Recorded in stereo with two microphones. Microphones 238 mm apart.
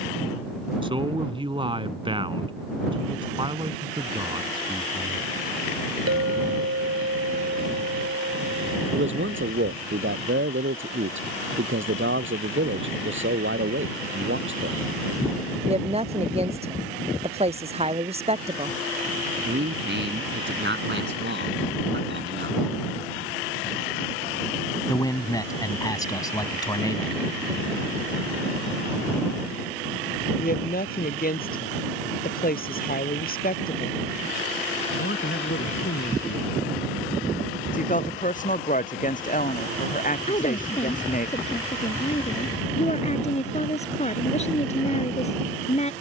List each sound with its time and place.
0.8 s a man speaking: 20° right (ahead or behind)
6.1 s a clink: 70° right (ahead or behind)
8.9 s a man speaking: 55° right (ahead or behind)
15.6 s a woman speaking: 25° right (ahead or behind)
19.5 s a man speaking: 55° right (ahead or behind)
24.9 s a man speaking: 15° left (ahead or behind)
30.4 s a woman speaking: 40° left (ahead or behind)
35.0 s a man speaking: 55° left (ahead or behind)
37.7 s a woman speaking: 35° left (ahead or behind)
40.3 s a woman speaking: 30° left (ahead or behind)